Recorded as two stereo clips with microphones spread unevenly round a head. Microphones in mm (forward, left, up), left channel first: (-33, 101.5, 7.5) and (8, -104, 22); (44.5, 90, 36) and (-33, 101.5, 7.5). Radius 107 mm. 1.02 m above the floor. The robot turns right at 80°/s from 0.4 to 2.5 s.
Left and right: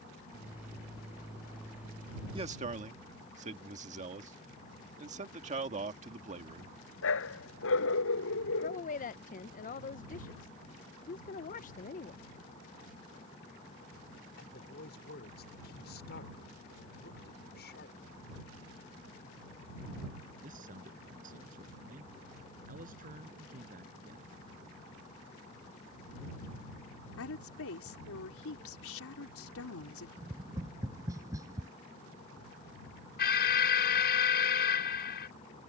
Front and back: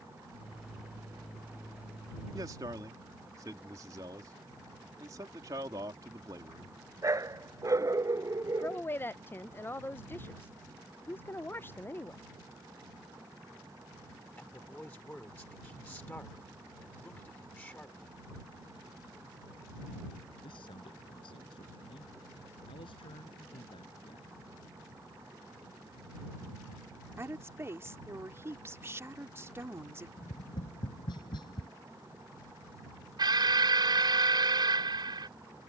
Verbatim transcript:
"Yes, darling," said Missus Ellis, and sent the child off to the playroom. "Throw away that tin and all those dishes. Who's going to wash them anyway?" At the boy's words, the key started and looked at him sharply. This Sunday, especially for me, Ellis turned and came back to me. At its base, there were heaps of shattered stones.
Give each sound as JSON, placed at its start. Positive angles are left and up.
{"t": 2.3, "sound": "a man speaking", "azimuth_deg": -145}
{"t": 7.0, "sound": "a dog barking", "azimuth_deg": 125}
{"t": 8.6, "sound": "a woman speaking", "azimuth_deg": 65}
{"t": 14.4, "sound": "a man speaking", "azimuth_deg": 60}
{"t": 20.4, "sound": "a man speaking", "azimuth_deg": -25}
{"t": 27.2, "sound": "a woman speaking", "azimuth_deg": 115}
{"t": 30.2, "sound": "tapping", "azimuth_deg": -5}
{"t": 33.2, "sound": "an alarm", "azimuth_deg": 145}